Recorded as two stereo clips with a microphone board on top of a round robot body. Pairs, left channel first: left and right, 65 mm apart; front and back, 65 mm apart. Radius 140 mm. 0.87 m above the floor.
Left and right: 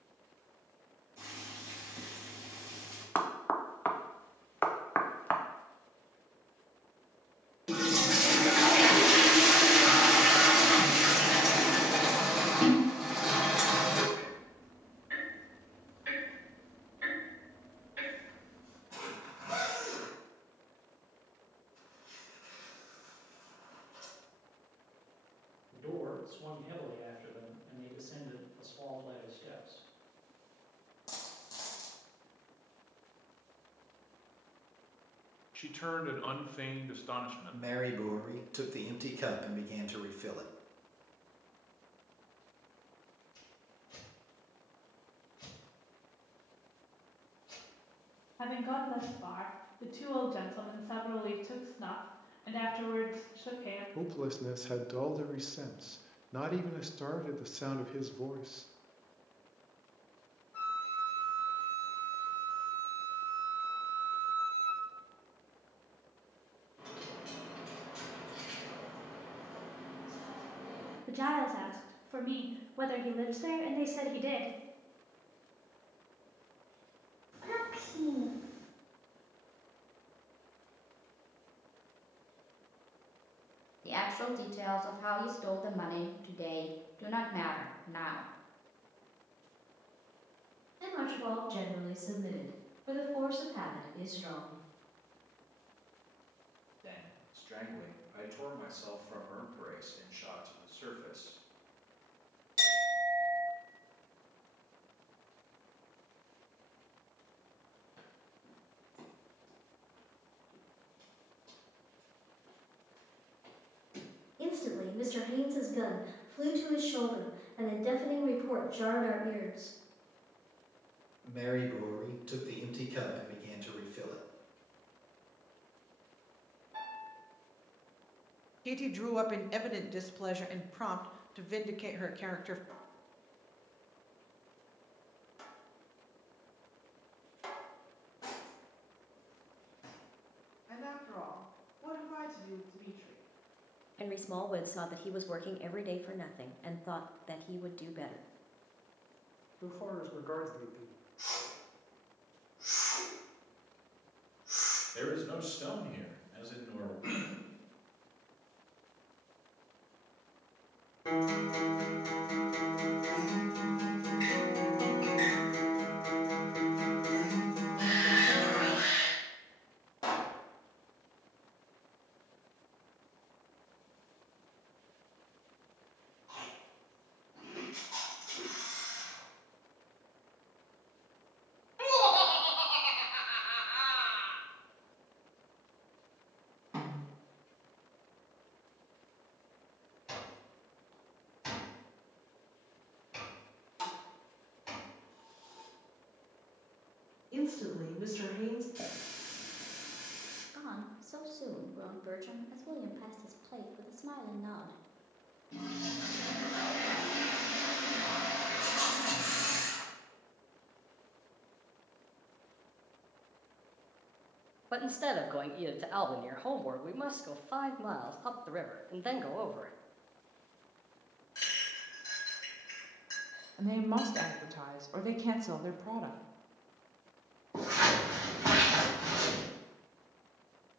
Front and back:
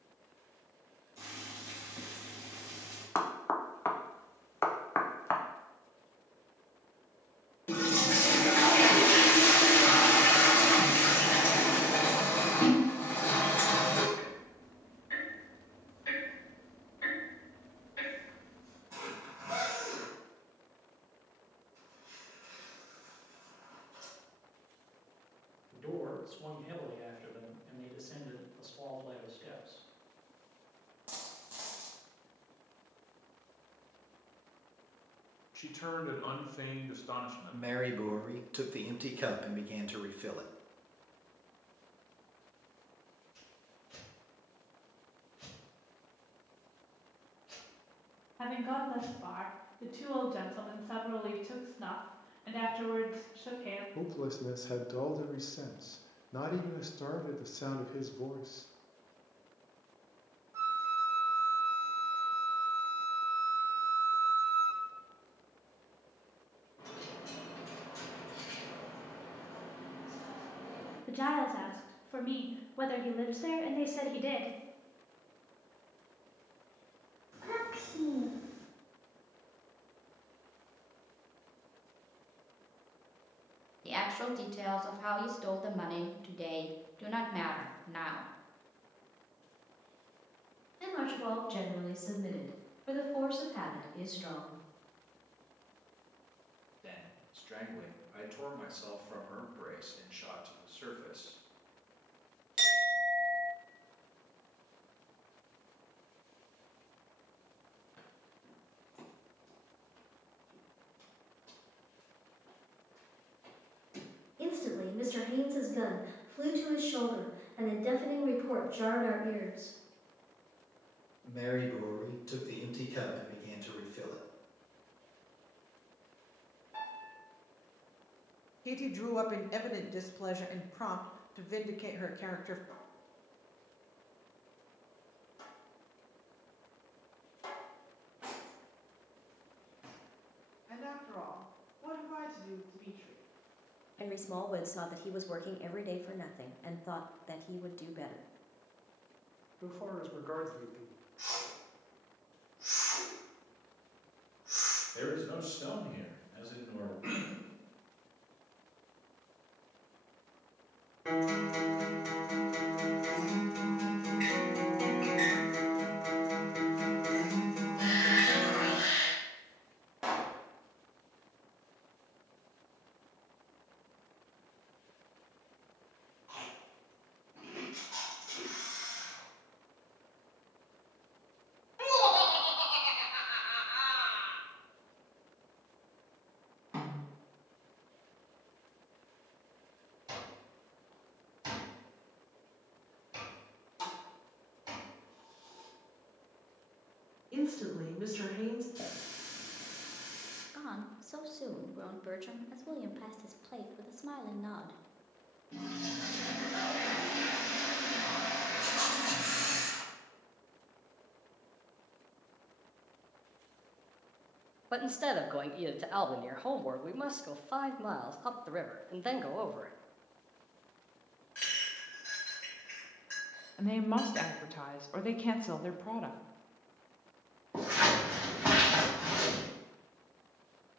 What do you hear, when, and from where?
1.2 s boiling: 140° right, 1.8 m
3.1 s knocking: 35° left, 0.6 m
7.7 s a toilet flushing: 10° right, 1.0 m
14.2 s ticking: 35° right, 1.0 m
18.9 s a zipper: 140° right, 1.7 m
25.7 s a man speaking: 100° right, 2.0 m
31.1 s a dropped coin: 115° left, 0.6 m
35.5 s a man speaking: 20° left, 0.7 m
37.5 s a man speaking: 125° right, 0.7 m
43.4 s a whoosh: 90° left, 1.0 m
48.4 s a woman speaking: 80° left, 0.8 m
54.0 s a man speaking: 10° right, 0.6 m
60.5 s a flute: 155° left, 1.4 m
66.8 s a dropped coin: 15° right, 0.5 m
71.1 s a woman speaking: 55° right, 0.7 m
77.3 s a child speaking: 135° right, 1.6 m
83.8 s a woman speaking: 85° left, 0.8 m
90.8 s a woman speaking: 80° right, 1.6 m
96.8 s a man speaking: 105° right, 1.4 m
102.6 s a clink: 100° right, 1.7 m
108.0 s footsteps: 65° right, 1.6 m; by 114.1 s 145° right, 3.5 m
114.4 s a woman speaking: 125° right, 1.7 m
121.2 s a man speaking: 20° right, 1.4 m
126.7 s a piano: 125° right, 0.9 m
128.7 s a woman speaking: straight ahead, 0.5 m
132.7 s a cupboard door: 5° right, 0.8 m
138.2 s cutlery clinking: 110° left, 0.8 m
140.7 s a woman speaking: 50° left, 0.9 m
144.0 s a woman speaking: 35° left, 0.5 m
149.6 s a man speaking: 100° left, 0.8 m
151.2 s a whoosh: 125° left, 1.0 m
154.9 s a man speaking: 10° left, 1.7 m
157.0 s throat clearing: 110° left, 0.6 m
161.1 s a guitar: 90° left, 1.2 m
167.8 s a shout: 20° left, 0.7 m
170.0 s a pop: 100° left, 0.5 m
176.3 s chewing: 125° right, 1.2 m
177.7 s a camera shutter: 45° left, 1.5 m
181.8 s laughter: 40° left, 1.1 m
186.7 s a snare drum: 135° right, 2 m
190.1 s an alarm clock: straight behind, 1.6 m
193.8 s a thud: 10° right, 1.2 m
197.3 s a woman speaking: 105° right, 2 m
198.8 s a running tap: 15° left, 1.6 m
200.5 s a woman speaking: 95° right, 0.7 m
205.5 s a toilet flushing: 60° left, 1.0 m
208.6 s a camera shutter: 150° left, 0.7 m
214.7 s a man speaking: 125° right, 0.5 m
221.3 s a clink: 70° left, 1.5 m
223.6 s a woman speaking: 70° right, 0.5 m
227.5 s scissors: 120° right, 2.0 m